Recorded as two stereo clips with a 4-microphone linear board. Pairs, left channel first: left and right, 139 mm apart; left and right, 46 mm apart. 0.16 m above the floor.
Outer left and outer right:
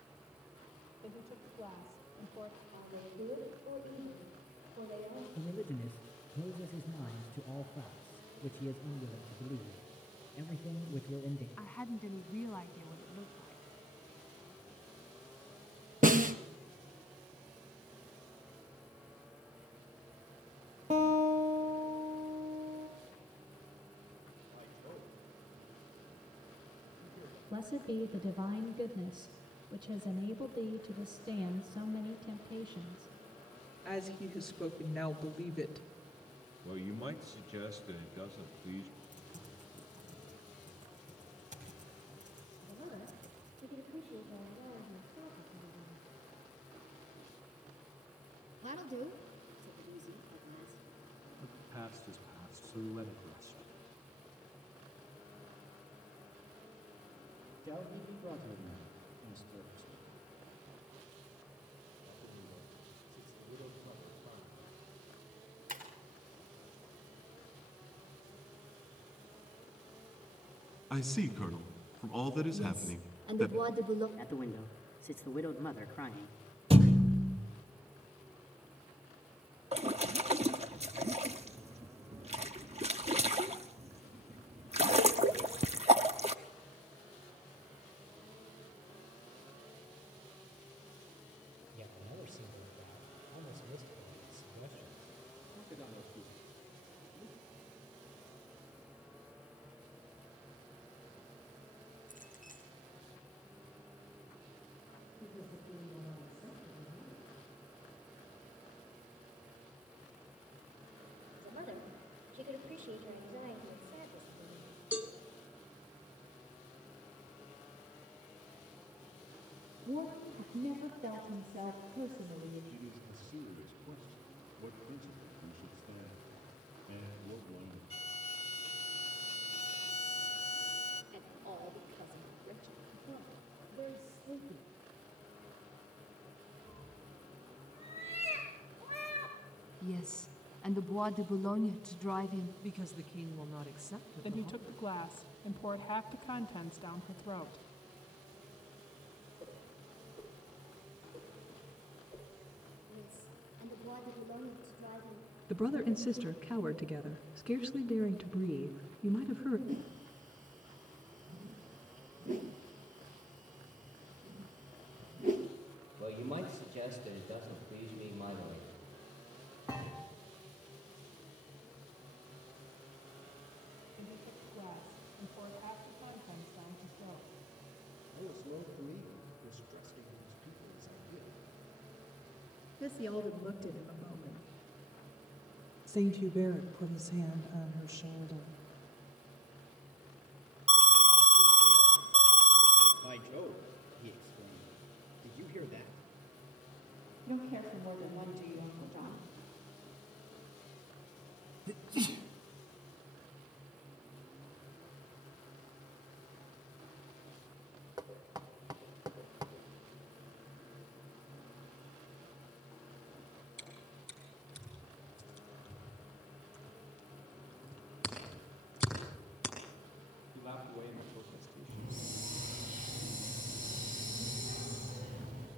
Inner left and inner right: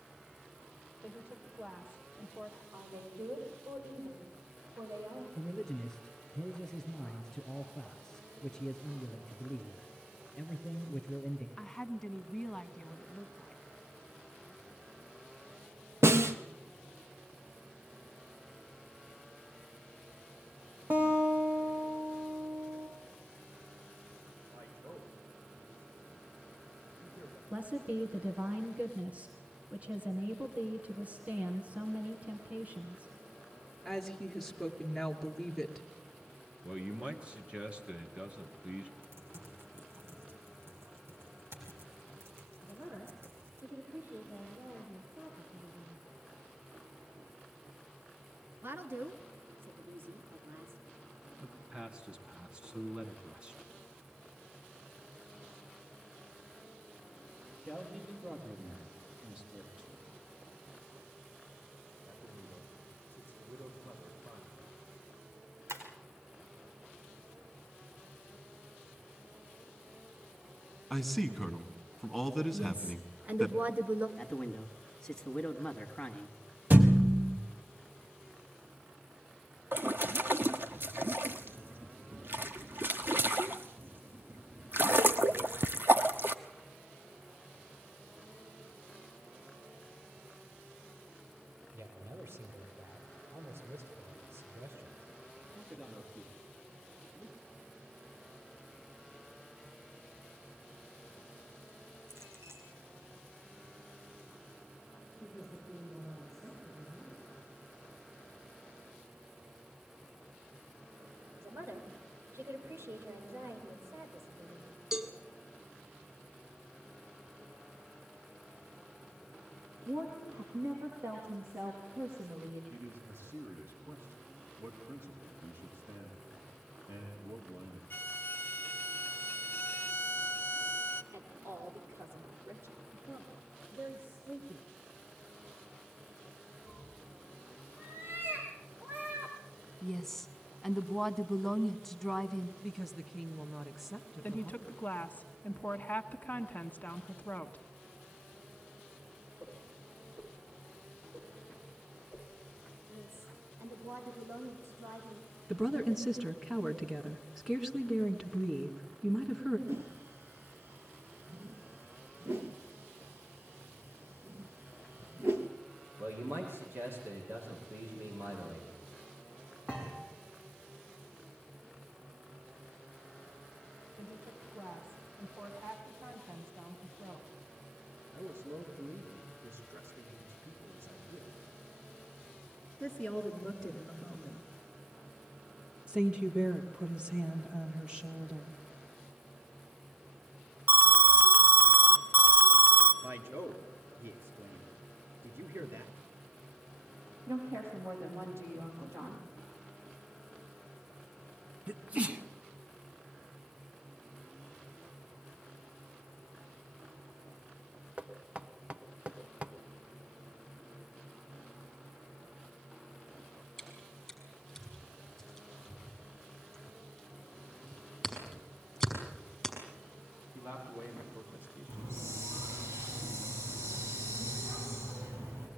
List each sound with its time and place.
1.0 s a woman speaking: 50° right (ahead or behind), 5.5 m
2.7 s a woman speaking: 80° right, 8.5 m
5.3 s a man speaking: 10° left (ahead or behind), 4 m
11.6 s a woman speaking: 10° left (ahead or behind), 1.1 m
16.0 s a snare drum: 75° right (ahead or behind), 1.3 m
20.9 s a guitar: 55° right (ahead or behind), 5.5 m
24.5 s a man speaking: 60° right (ahead or behind), 9 m
27.5 s a woman speaking: 35° right (ahead or behind), 2 m
33.9 s a woman speaking: 5° left (ahead or behind), 2.5 m
36.6 s a man speaking: 25° right (ahead or behind), 2.5 m
39.0 s typing on a keyboard: 60° right (ahead or behind), 5.5 m
42.6 s a woman speaking: 50° right (ahead or behind), 6.5 m
48.6 s a woman speaking: 60° right (ahead or behind), 2.5 m
51.4 s a man speaking: 20° right (ahead or behind), 1.8 m
57.6 s a man speaking: 25° right (ahead or behind), 6.5 m
62.0 s a man speaking: 60° right (ahead or behind), 6.5 m
65.7 s breaking glass: 85° right, 5 m
70.9 s a man speaking: centre (ahead or behind), 1.8 m
72.5 s a woman speaking: 35° right (ahead or behind), 2 m
74.2 s a man speaking: 15° left (ahead or behind), 1.6 m
76.7 s a thud: 45° right (ahead or behind), 2 m
79.7 s a splash: 50° right (ahead or behind), 1.2 m
85.3 s a crack: 60° right (ahead or behind), 0.6 m
91.7 s a man speaking: 70° right (ahead or behind), 4.5 m
95.5 s a man speaking: 15° right (ahead or behind), 4 m
102.1 s a clink: 75° right (ahead or behind), 6 m
105.2 s a woman speaking: centre (ahead or behind), 10 m
111.4 s a woman speaking: 75° right (ahead or behind), 5 m
114.9 s a cowbell: 10° right (ahead or behind), 2 m
119.9 s a woman speaking: 70° right (ahead or behind), 4.5 m
122.7 s a man speaking: 65° right (ahead or behind), 6 m
127.9 s a violin: 45° left (ahead or behind), 1.0 m
131.1 s a woman speaking: 75° right (ahead or behind), 6 m
132.9 s a woman speaking: 50° right (ahead or behind), 2.5 m
136.7 s a cat meowing: 50° right (ahead or behind), 4.5 m
139.8 s a woman speaking: 5° left (ahead or behind), 1.1 m
142.6 s a woman speaking: 5° right (ahead or behind), 1.6 m
144.2 s a woman speaking: 40° left (ahead or behind), 1.2 m
149.4 s a whoosh: 50° right (ahead or behind), 9.5 m
152.9 s a woman speaking: 75° right (ahead or behind), 5.5 m
155.5 s a woman speaking: 10° right (ahead or behind), 2 m
159.7 s a whoosh: 70° right (ahead or behind), 2 m
166.0 s a man speaking: 60° right (ahead or behind), 8 m
169.7 s a thud: 25° right (ahead or behind), 8.5 m
174.0 s a woman speaking: 55° right (ahead or behind), 9 m
178.1 s a man speaking: 65° right (ahead or behind), 7 m
182.8 s a woman speaking: centre (ahead or behind), 3 m
185.9 s a woman speaking: 20° right (ahead or behind), 3 m
190.7 s an alarm: 50° right (ahead or behind), 1.2 m
193.0 s a man speaking: 65° right (ahead or behind), 3.5 m
197.3 s a woman speaking: 70° right (ahead or behind), 8.5 m
201.7 s a sneeze: 35° right (ahead or behind), 1.3 m
208.0 s knocking: 30° right (ahead or behind), 0.8 m
213.6 s chewing: 5° left (ahead or behind), 5.5 m
220.3 s a man speaking: 55° right (ahead or behind), 7 m
221.7 s a hiss: 85° right, 9 m